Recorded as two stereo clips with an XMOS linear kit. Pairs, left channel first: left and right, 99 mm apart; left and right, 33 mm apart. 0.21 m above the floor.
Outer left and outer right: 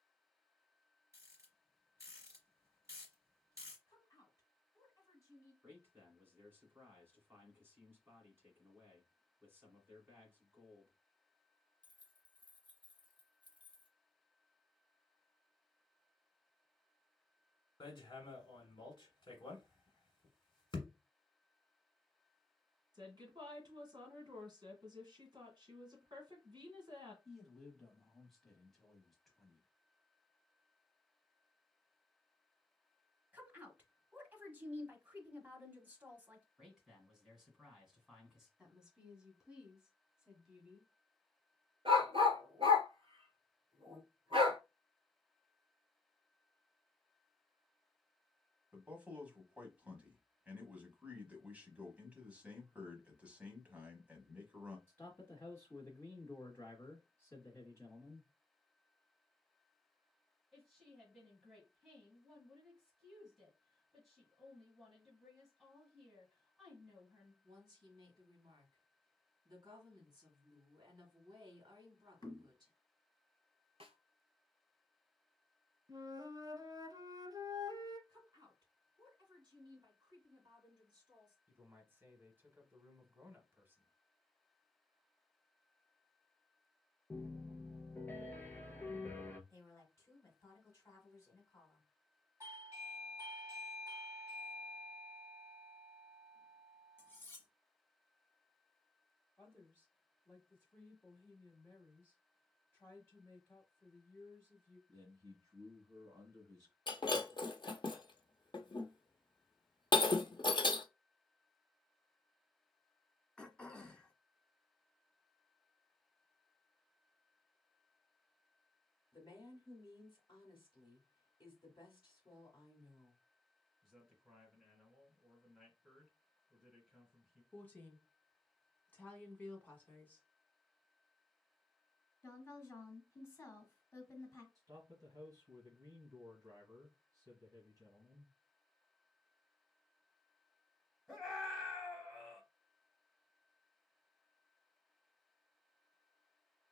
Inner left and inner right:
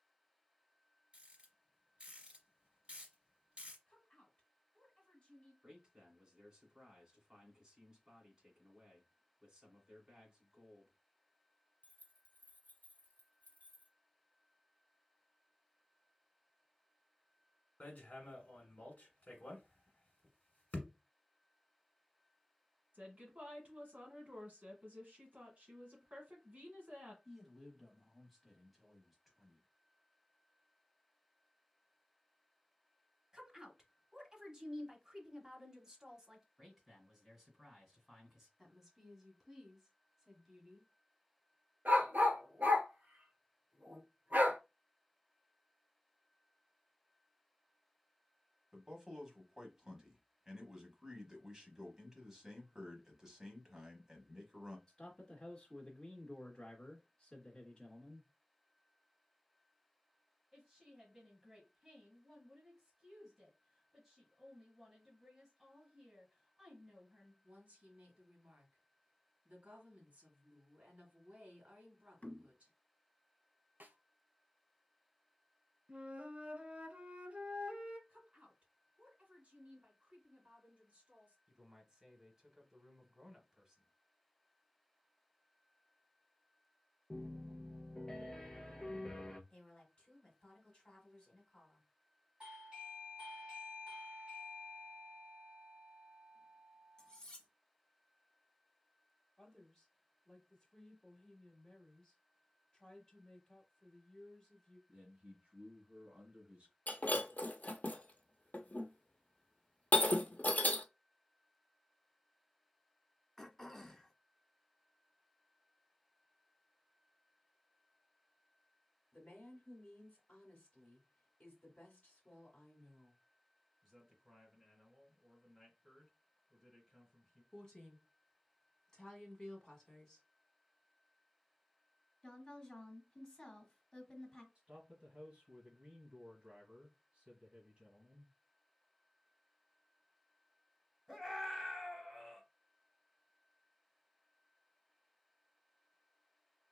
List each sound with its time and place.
1.1 s a rattle: 35° right (ahead or behind), 2.5 m
3.9 s a woman speaking: 35° left (ahead or behind), 1.8 m
5.6 s a man speaking: 25° right (ahead or behind), 2.0 m
11.8 s keys jangling: 55° left (ahead or behind), 1.2 m
17.8 s hammering: 50° left (ahead or behind), 1.3 m
22.9 s a woman speaking: 50° right (ahead or behind), 1.8 m
27.2 s a man speaking: centre (ahead or behind), 0.9 m
33.3 s a woman speaking: 20° right (ahead or behind), 1.0 m
36.6 s a man speaking: 5° right (ahead or behind), 2 m
38.6 s a woman speaking: 10° right (ahead or behind), 1.5 m
41.9 s a dog barking: 70° right (ahead or behind), 1.0 m
48.7 s a man speaking: 15° right (ahead or behind), 1.0 m
54.9 s a man speaking: 20° left (ahead or behind), 1.2 m
60.5 s a woman speaking: 5° right (ahead or behind), 1.9 m
67.4 s a woman speaking: 45° right (ahead or behind), 2 m
72.2 s knocking: 45° left (ahead or behind), 1.2 m
73.8 s a snare drum: 90° right, 0.6 m
75.9 s a flute: 45° right (ahead or behind), 0.7 m
78.1 s a woman speaking: 45° right (ahead or behind), 2.5 m
81.5 s a man speaking: 20° right (ahead or behind), 1.0 m
87.1 s a piano: 20° left (ahead or behind), 0.6 m
89.5 s a woman speaking: 30° left (ahead or behind), 1.8 m
92.4 s a doorbell: 30° right (ahead or behind), 2 m
97.0 s cutlery clinking: 20° left (ahead or behind), 1.0 m
99.4 s a woman speaking: 25° left (ahead or behind), 1.1 m
104.9 s a man speaking: 40° right (ahead or behind), 2 m
106.9 s breaking glass: 55° left (ahead or behind), 0.7 m
113.4 s throat clearing: 10° left (ahead or behind), 0.6 m
119.1 s a woman speaking: 40° left (ahead or behind), 1.4 m
123.8 s a man speaking: 10° right (ahead or behind), 1.9 m
127.5 s a woman speaking: 15° left (ahead or behind), 1.4 m
132.2 s a woman speaking: 30° left (ahead or behind), 1.6 m
134.6 s a man speaking: 35° right (ahead or behind), 1.5 m
141.1 s a scream: 5° left (ahead or behind), 1.4 m